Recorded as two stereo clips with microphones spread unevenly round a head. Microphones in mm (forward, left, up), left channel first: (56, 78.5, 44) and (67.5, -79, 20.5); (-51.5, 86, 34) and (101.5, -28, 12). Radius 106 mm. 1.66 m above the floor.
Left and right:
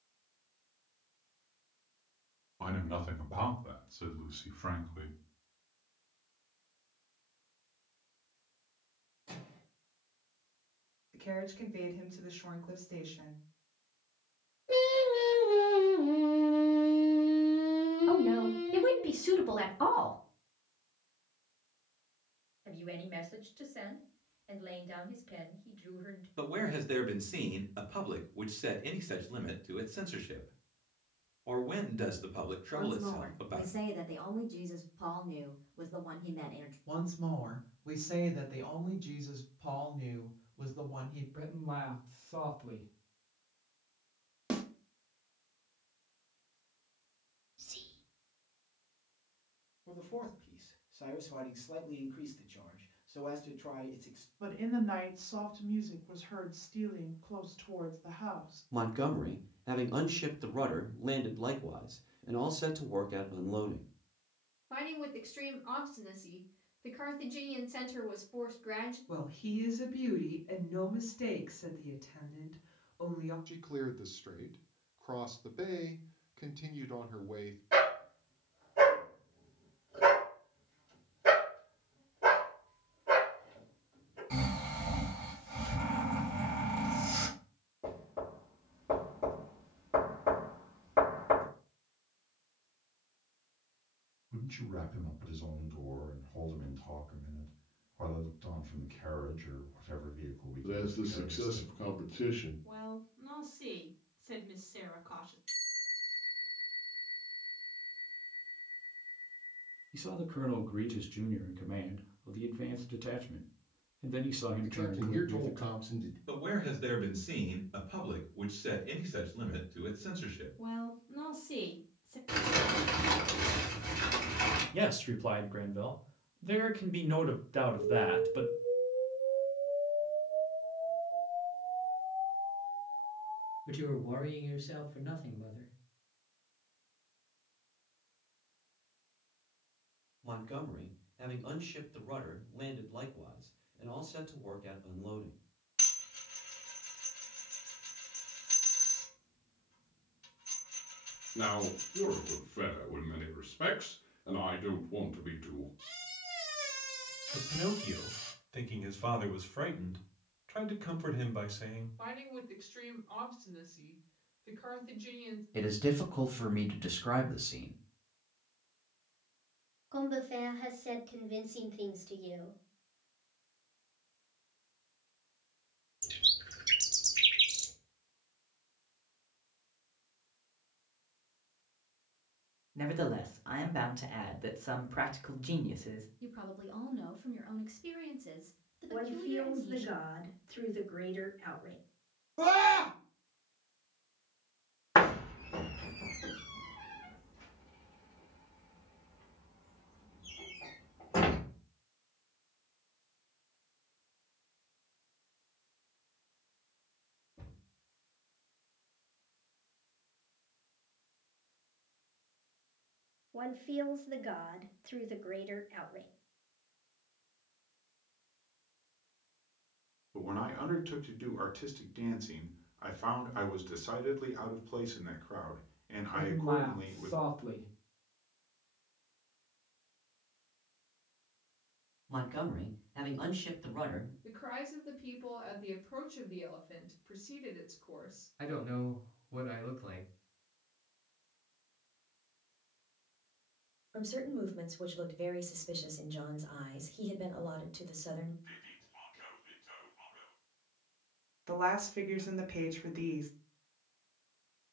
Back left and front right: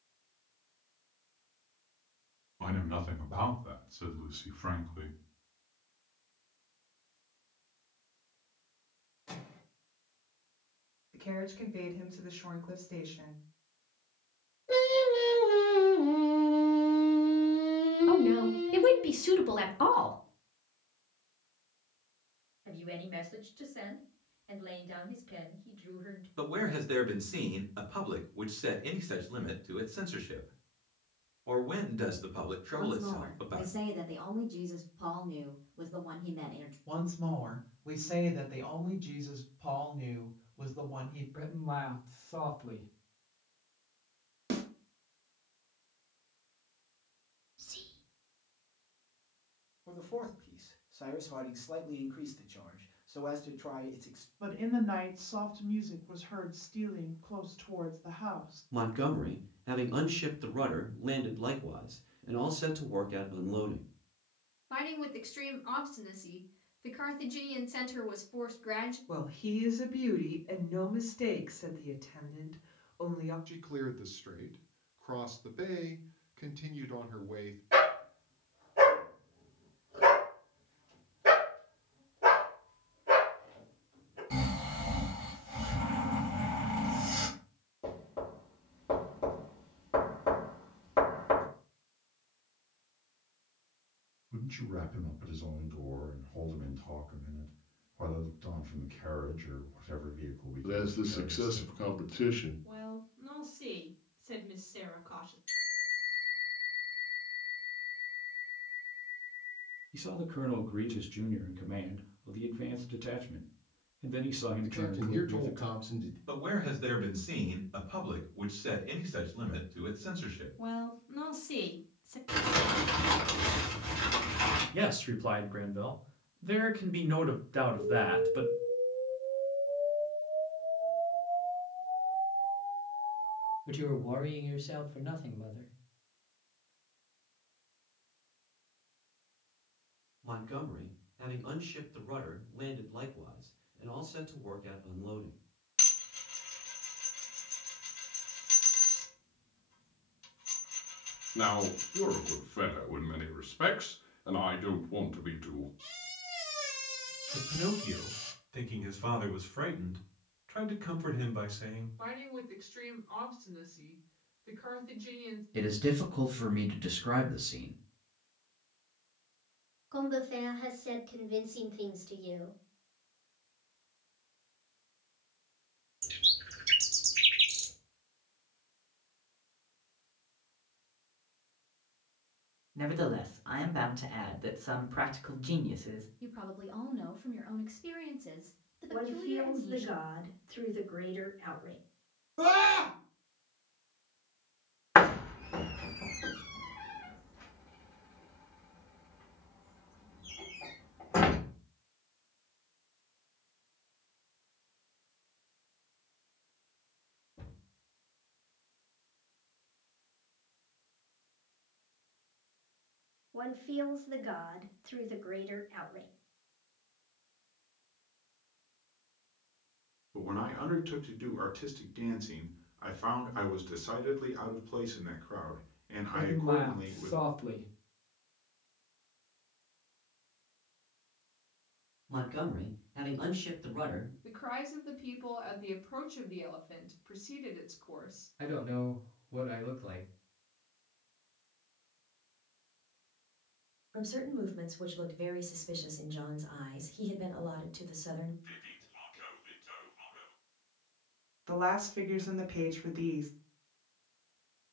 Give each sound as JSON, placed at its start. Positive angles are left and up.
{"t": 2.6, "sound": "a man speaking", "azimuth_deg": -20, "distance_m": 1.1}
{"t": 9.3, "sound": "a microwave", "azimuth_deg": -145, "distance_m": 0.5}
{"t": 11.1, "sound": "a woman speaking", "azimuth_deg": -90, "distance_m": 1.3}
{"t": 14.7, "sound": "singing", "azimuth_deg": 120, "distance_m": 1.4}
{"t": 18.1, "sound": "a woman speaking", "azimuth_deg": 170, "distance_m": 0.6}
{"t": 22.6, "sound": "a woman speaking", "azimuth_deg": -45, "distance_m": 1.6}
{"t": 26.4, "sound": "a man speaking", "azimuth_deg": -45, "distance_m": 0.8}
{"t": 32.7, "sound": "a woman speaking", "azimuth_deg": -75, "distance_m": 0.7}
{"t": 36.9, "sound": "a woman speaking", "azimuth_deg": -125, "distance_m": 1.1}
{"t": 41.3, "sound": "a man speaking", "azimuth_deg": -145, "distance_m": 1.0}
{"t": 44.5, "sound": "a snare drum", "azimuth_deg": 0, "distance_m": 0.6}
{"t": 47.6, "sound": "whispering", "azimuth_deg": -35, "distance_m": 0.6}
{"t": 49.9, "sound": "a man speaking", "azimuth_deg": 80, "distance_m": 0.8}
{"t": 54.4, "sound": "a woman speaking", "azimuth_deg": -80, "distance_m": 0.9}
{"t": 58.7, "sound": "a man speaking", "azimuth_deg": -20, "distance_m": 0.6}
{"t": 64.7, "sound": "a woman speaking", "azimuth_deg": -170, "distance_m": 0.8}
{"t": 69.1, "sound": "a woman speaking", "azimuth_deg": 100, "distance_m": 0.8}
{"t": 73.5, "sound": "a man speaking", "azimuth_deg": -20, "distance_m": 0.6}
{"t": 77.7, "sound": "a dog barking", "azimuth_deg": -80, "distance_m": 1.9}
{"t": 84.3, "sound": "snoring", "azimuth_deg": -75, "distance_m": 1.8}
{"t": 87.8, "sound": "knocking", "azimuth_deg": -170, "distance_m": 1.0}
{"t": 94.3, "sound": "a man speaking", "azimuth_deg": -80, "distance_m": 1.8}
{"t": 100.6, "sound": "a man speaking", "azimuth_deg": 130, "distance_m": 0.6}
{"t": 102.6, "sound": "a woman speaking", "azimuth_deg": -75, "distance_m": 1.4}
{"t": 105.5, "sound": "a bell", "azimuth_deg": -145, "distance_m": 1.1}
{"t": 109.9, "sound": "a man speaking", "azimuth_deg": -25, "distance_m": 1.4}
{"t": 114.6, "sound": "a man speaking", "azimuth_deg": -65, "distance_m": 1.6}
{"t": 116.3, "sound": "a man speaking", "azimuth_deg": -60, "distance_m": 1.2}
{"t": 120.6, "sound": "a woman speaking", "azimuth_deg": 160, "distance_m": 0.7}
{"t": 122.3, "sound": "crumpling", "azimuth_deg": -50, "distance_m": 1.2}
{"t": 124.7, "sound": "a man speaking", "azimuth_deg": -45, "distance_m": 0.5}
{"t": 127.8, "sound": "an explosion", "azimuth_deg": -65, "distance_m": 1.0}
{"t": 133.7, "sound": "a man speaking", "azimuth_deg": 85, "distance_m": 0.8}
{"t": 140.2, "sound": "a man speaking", "azimuth_deg": -35, "distance_m": 1.2}
{"t": 145.8, "sound": "dishes clattering", "azimuth_deg": -170, "distance_m": 1.4}
{"t": 151.3, "sound": "a man speaking", "azimuth_deg": 145, "distance_m": 0.5}
{"t": 155.8, "sound": "a squeak", "azimuth_deg": -90, "distance_m": 1.1}
{"t": 157.3, "sound": "a man speaking", "azimuth_deg": -40, "distance_m": 1.4}
{"t": 162.0, "sound": "a woman speaking", "azimuth_deg": -50, "distance_m": 1.4}
{"t": 165.5, "sound": "a man speaking", "azimuth_deg": -10, "distance_m": 0.8}
{"t": 169.9, "sound": "a woman speaking", "azimuth_deg": -40, "distance_m": 0.9}
{"t": 176.0, "sound": "a bird", "azimuth_deg": -20, "distance_m": 0.5}
{"t": 182.8, "sound": "a man speaking", "azimuth_deg": -45, "distance_m": 0.7}
{"t": 186.2, "sound": "a woman speaking", "azimuth_deg": -125, "distance_m": 0.6}
{"t": 188.9, "sound": "a woman speaking", "azimuth_deg": -70, "distance_m": 1.7}
{"t": 192.4, "sound": "a scream", "azimuth_deg": -55, "distance_m": 0.6}
{"t": 194.9, "sound": "a door slam", "azimuth_deg": 100, "distance_m": 0.8}
{"t": 207.4, "sound": "a cupboard door", "azimuth_deg": -165, "distance_m": 0.9}
{"t": 213.3, "sound": "a woman speaking", "azimuth_deg": -45, "distance_m": 0.6}
{"t": 220.1, "sound": "a man speaking", "azimuth_deg": -45, "distance_m": 1.0}
{"t": 226.1, "sound": "a man speaking", "azimuth_deg": 170, "distance_m": 0.8}
{"t": 232.1, "sound": "a man speaking", "azimuth_deg": -85, "distance_m": 1.7}
{"t": 234.2, "sound": "a woman speaking", "azimuth_deg": -170, "distance_m": 0.9}
{"t": 238.4, "sound": "a man speaking", "azimuth_deg": -75, "distance_m": 1.7}
{"t": 243.9, "sound": "a woman speaking", "azimuth_deg": -35, "distance_m": 1.1}
{"t": 248.4, "sound": "whispering", "azimuth_deg": 175, "distance_m": 1.3}
{"t": 251.5, "sound": "a woman speaking", "azimuth_deg": -60, "distance_m": 0.8}